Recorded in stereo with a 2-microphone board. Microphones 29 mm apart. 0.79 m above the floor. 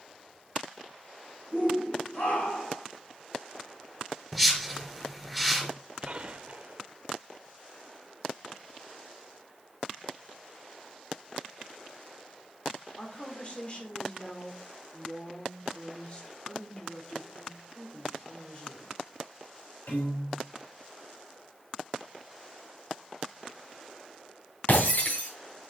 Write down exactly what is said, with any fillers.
Our conversation was now long, earnest, uninterrupted, and totally unreserved.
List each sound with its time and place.
1.5 s a shout: 60° left (ahead or behind), 4.5 m
4.3 s a whoosh: 5° left (ahead or behind), 4 m
6.0 s a gunshot: 40° right (ahead or behind), 0.8 m
13.0 s a woman speaking: 35° left (ahead or behind), 1.9 m
19.9 s a piano: 80° left, 5 m
24.7 s breaking glass: 65° left (ahead or behind), 4.5 m